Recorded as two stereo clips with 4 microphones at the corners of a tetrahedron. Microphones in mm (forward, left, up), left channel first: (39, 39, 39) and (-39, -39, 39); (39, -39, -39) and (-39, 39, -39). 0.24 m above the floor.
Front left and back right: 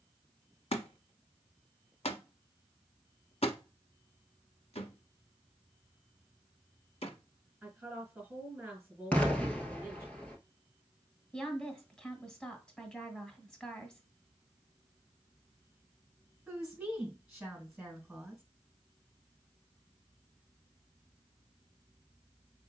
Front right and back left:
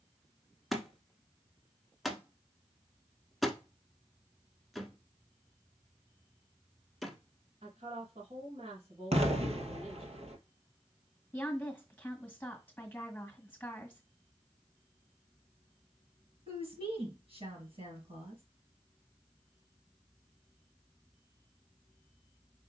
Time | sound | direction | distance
0.7 | a thud | 45° left | 0.9 m
7.6 | a woman speaking | 135° left | 3 m
9.1 | an explosion | 125° left | 1.1 m
11.3 | a woman speaking | 20° right | 1.5 m
16.5 | a woman speaking | 140° left | 3 m